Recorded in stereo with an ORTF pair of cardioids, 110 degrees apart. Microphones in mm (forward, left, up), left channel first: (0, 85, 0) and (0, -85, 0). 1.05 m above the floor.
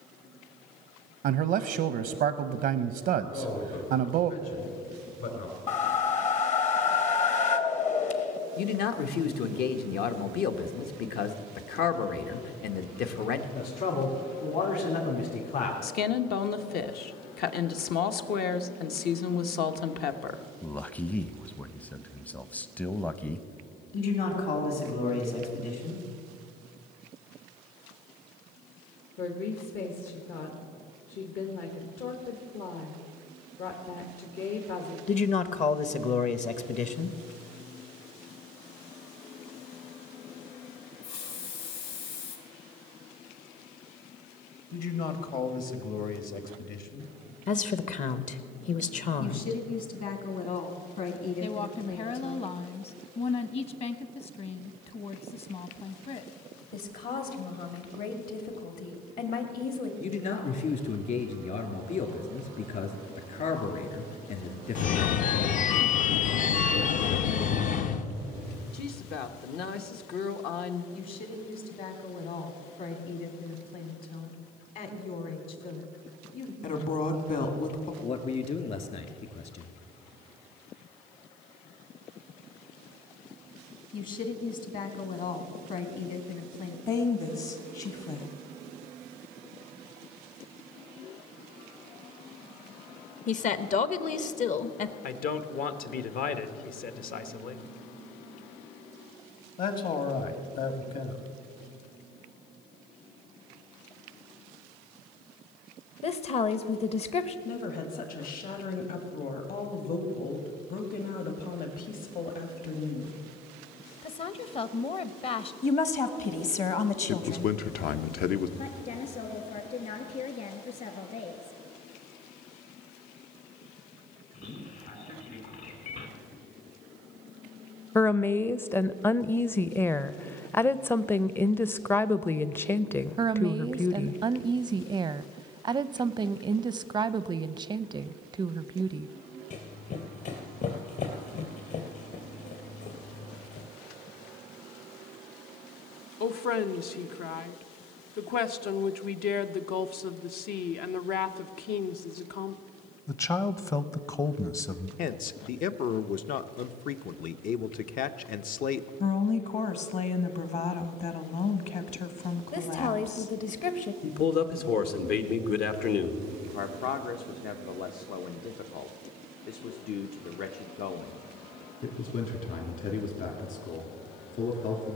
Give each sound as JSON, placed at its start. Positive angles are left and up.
{"t": 1.2, "sound": "a man speaking", "azimuth_deg": -60, "distance_m": 0.6}
{"t": 3.3, "sound": "a man speaking", "azimuth_deg": 55, "distance_m": 3.5}
{"t": 5.7, "sound": "a whoosh", "azimuth_deg": 45, "distance_m": 1.1}
{"t": 8.6, "sound": "a man speaking", "azimuth_deg": 65, "distance_m": 1.1}
{"t": 13.6, "sound": "a man speaking", "azimuth_deg": 55, "distance_m": 2.5}
{"t": 15.8, "sound": "a woman speaking", "azimuth_deg": 65, "distance_m": 0.9}
{"t": 20.6, "sound": "a man speaking", "azimuth_deg": 10, "distance_m": 0.6}
{"t": 23.9, "sound": "a man speaking", "azimuth_deg": 60, "distance_m": 3.0}
{"t": 29.2, "sound": "a woman speaking", "azimuth_deg": 70, "distance_m": 1.7}
{"t": 35.1, "sound": "a man speaking", "azimuth_deg": 45, "distance_m": 0.9}
{"t": 41.0, "sound": "a hiss", "azimuth_deg": 70, "distance_m": 3.0}
{"t": 44.7, "sound": "a man speaking", "azimuth_deg": 60, "distance_m": 1.8}
{"t": 47.5, "sound": "a woman speaking", "azimuth_deg": 50, "distance_m": 1.0}
{"t": 49.2, "sound": "a woman speaking", "azimuth_deg": 55, "distance_m": 2.0}
{"t": 51.4, "sound": "a woman speaking", "azimuth_deg": 40, "distance_m": 1.1}
{"t": 56.7, "sound": "a woman speaking", "azimuth_deg": 60, "distance_m": 2.0}
{"t": 60.0, "sound": "a man speaking", "azimuth_deg": 50, "distance_m": 2.5}
{"t": 64.8, "sound": "a phone ringing", "azimuth_deg": 50, "distance_m": 0.6}
{"t": 68.7, "sound": "a woman speaking", "azimuth_deg": 65, "distance_m": 1.1}
{"t": 70.9, "sound": "a woman speaking", "azimuth_deg": 60, "distance_m": 2.5}
{"t": 76.6, "sound": "a woman speaking", "azimuth_deg": 55, "distance_m": 2.5}
{"t": 78.0, "sound": "a man speaking", "azimuth_deg": 45, "distance_m": 1.7}
{"t": 83.9, "sound": "a woman speaking", "azimuth_deg": 50, "distance_m": 1.9}
{"t": 86.9, "sound": "a woman speaking", "azimuth_deg": 50, "distance_m": 1.4}
{"t": 93.3, "sound": "a woman speaking", "azimuth_deg": 45, "distance_m": 0.8}
{"t": 95.0, "sound": "a man speaking", "azimuth_deg": 60, "distance_m": 1.0}
{"t": 99.6, "sound": "a man speaking", "azimuth_deg": 55, "distance_m": 2.0}
{"t": 106.0, "sound": "a woman speaking", "azimuth_deg": 40, "distance_m": 0.8}
{"t": 107.5, "sound": "a woman speaking", "azimuth_deg": 55, "distance_m": 1.8}
{"t": 114.0, "sound": "a woman speaking", "azimuth_deg": 35, "distance_m": 0.8}
{"t": 115.6, "sound": "a woman speaking", "azimuth_deg": 45, "distance_m": 1.2}
{"t": 117.1, "sound": "a man speaking", "azimuth_deg": 65, "distance_m": 0.7}
{"t": 118.6, "sound": "a woman speaking", "azimuth_deg": 45, "distance_m": 2.0}
{"t": 124.3, "sound": "a man speaking", "azimuth_deg": 60, "distance_m": 3.5}
{"t": 128.0, "sound": "a woman speaking", "azimuth_deg": 15, "distance_m": 0.5}
{"t": 133.2, "sound": "a woman speaking", "azimuth_deg": -25, "distance_m": 0.5}
{"t": 139.5, "sound": "running footsteps", "azimuth_deg": 55, "distance_m": 3.5}
{"t": 146.2, "sound": "a woman speaking", "azimuth_deg": 65, "distance_m": 0.7}
{"t": 153.1, "sound": "a man speaking", "azimuth_deg": 20, "distance_m": 0.7}
{"t": 155.0, "sound": "a man speaking", "azimuth_deg": 55, "distance_m": 0.7}
{"t": 159.0, "sound": "a woman speaking", "azimuth_deg": 40, "distance_m": 1.2}
{"t": 162.5, "sound": "a woman speaking", "azimuth_deg": 50, "distance_m": 1.1}
{"t": 164.0, "sound": "a man speaking", "azimuth_deg": 65, "distance_m": 1.1}
{"t": 166.4, "sound": "a man speaking", "azimuth_deg": 60, "distance_m": 0.7}
{"t": 171.8, "sound": "a man speaking", "azimuth_deg": 50, "distance_m": 2.5}